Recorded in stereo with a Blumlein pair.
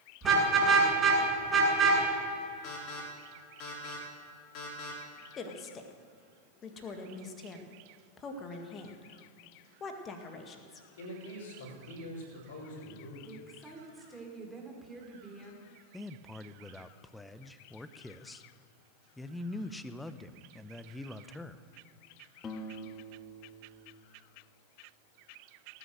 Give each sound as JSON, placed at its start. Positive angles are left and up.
{"t": 0.2, "sound": "a car horn", "azimuth_deg": -20, "distance_m": 7.5}
{"t": 2.6, "sound": "an alarm", "azimuth_deg": 40, "distance_m": 4.0}
{"t": 5.4, "sound": "a woman speaking", "azimuth_deg": 25, "distance_m": 1.9}
{"t": 11.0, "sound": "a man speaking", "azimuth_deg": 60, "distance_m": 5.5}
{"t": 13.2, "sound": "a woman speaking", "azimuth_deg": -5, "distance_m": 3.5}
{"t": 15.9, "sound": "a man speaking", "azimuth_deg": 5, "distance_m": 0.7}
{"t": 22.4, "sound": "a guitar", "azimuth_deg": 15, "distance_m": 1.6}